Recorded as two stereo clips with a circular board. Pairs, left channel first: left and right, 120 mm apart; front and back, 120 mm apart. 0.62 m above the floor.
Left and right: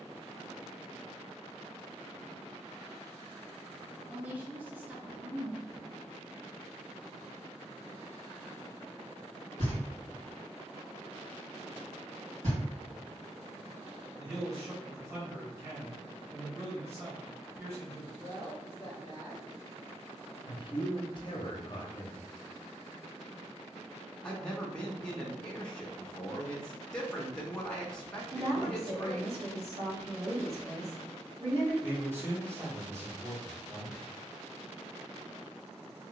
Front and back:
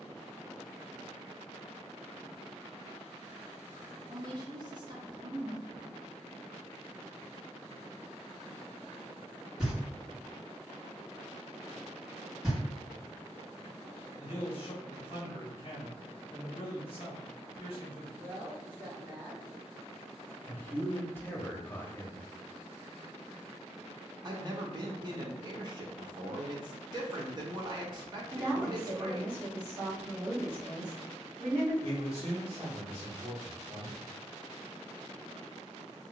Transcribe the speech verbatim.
Imagine você está pagando. The hills shook with the thunder of the cannon, and the brilliant sun, piercing through the... Well, is that bad? A human terror caught him. I've never been in an airship before. It's different than what I expected. That was the Ernest with his soft melodious voice. Remember, we would soon settle this important one.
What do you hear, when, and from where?
4.1 s a woman speaking: 155° right, 0.8 m
9.6 s knocking: 95° right, 1.8 m
14.2 s a man speaking: 25° right, 1.3 m
18.2 s a woman speaking: 105° right, 1.7 m
20.5 s a man speaking: 65° left, 0.8 m
24.2 s a man speaking: 165° left, 0.7 m
28.3 s a woman speaking: 110° right, 1.4 m
31.8 s a man speaking: 155° right, 1.3 m